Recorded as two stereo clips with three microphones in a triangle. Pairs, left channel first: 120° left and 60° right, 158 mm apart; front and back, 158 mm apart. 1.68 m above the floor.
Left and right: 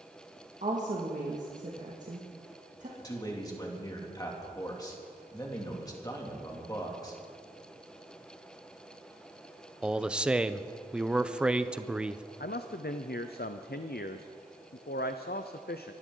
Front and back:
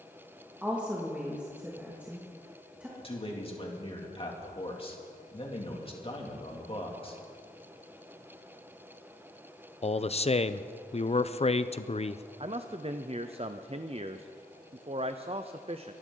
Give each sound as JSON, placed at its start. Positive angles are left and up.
{"t": 0.6, "sound": "a woman speaking", "azimuth_deg": -100, "distance_m": 2.0}
{"t": 3.0, "sound": "a man speaking", "azimuth_deg": 55, "distance_m": 2.5}
{"t": 9.8, "sound": "a man speaking", "azimuth_deg": 20, "distance_m": 0.5}
{"t": 12.4, "sound": "a man speaking", "azimuth_deg": 125, "distance_m": 0.6}